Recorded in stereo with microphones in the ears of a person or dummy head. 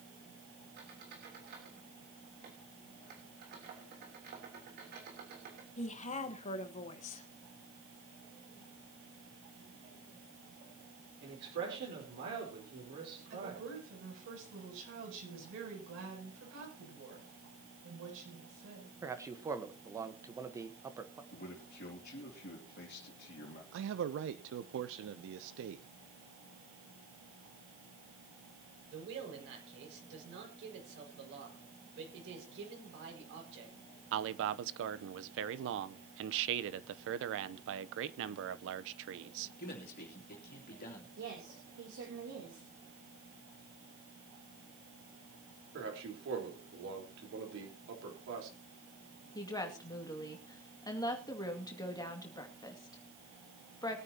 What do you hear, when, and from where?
0.8 s a squeak: 50° right (ahead or behind), 3.5 m
5.8 s a woman speaking: 35° left (ahead or behind), 1.4 m
11.2 s a man speaking: 65° right (ahead or behind), 4 m
13.3 s a woman speaking: 75° right (ahead or behind), 8 m
19.0 s a man speaking: 15° right (ahead or behind), 1.2 m
21.3 s a man speaking: 50° left (ahead or behind), 2.5 m
23.7 s a man speaking: 75° right (ahead or behind), 0.7 m
28.9 s a man speaking: 65° right (ahead or behind), 5.5 m
34.1 s a man speaking: 70° right (ahead or behind), 0.8 m
39.6 s a man speaking: 50° left (ahead or behind), 3 m
41.2 s a woman speaking: 65° right (ahead or behind), 3 m
45.7 s a man speaking: 75° right (ahead or behind), 4 m
49.4 s a woman speaking: 20° left (ahead or behind), 2 m